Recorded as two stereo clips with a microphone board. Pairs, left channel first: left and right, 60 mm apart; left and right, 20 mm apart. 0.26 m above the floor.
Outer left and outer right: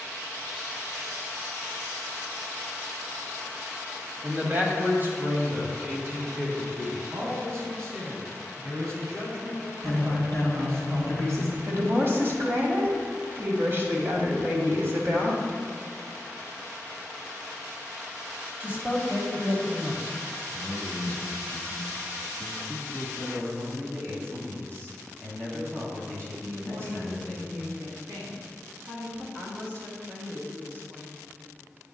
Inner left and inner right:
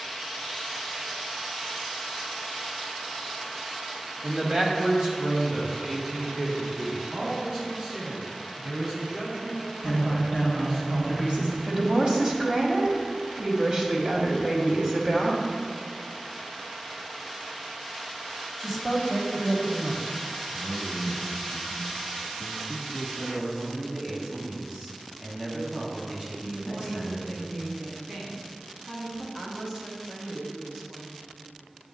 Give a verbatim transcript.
In the backwards road of eighteen fifty-two, all was considered. There was a judgment of And what about the most popular pieces? The divorce is granted? We wish the other Lady Isabel. She spoke very good English. There was only the air for weeks. I never thought that there should be a bystander there. How do you put Anglo-Saxon language to explain?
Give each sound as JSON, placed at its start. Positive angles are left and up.
{"t": 4.2, "sound": "a man speaking", "side_deg": -30, "distance_m": 1.1}
{"t": 7.1, "sound": "a man speaking", "side_deg": -45, "distance_m": 1.9}
{"t": 9.8, "sound": "a woman speaking", "side_deg": -60, "distance_m": 2.0}
{"t": 11.7, "sound": "a woman speaking", "side_deg": -40, "distance_m": 1.2}
{"t": 18.6, "sound": "a woman speaking", "side_deg": -20, "distance_m": 1.0}
{"t": 20.5, "sound": "a man speaking", "side_deg": -45, "distance_m": 1.4}
{"t": 23.2, "sound": "a man speaking", "side_deg": -45, "distance_m": 1.7}
{"t": 26.4, "sound": "a woman speaking", "side_deg": -60, "distance_m": 2.0}
{"t": 29.3, "sound": "a woman speaking", "side_deg": -40, "distance_m": 1.3}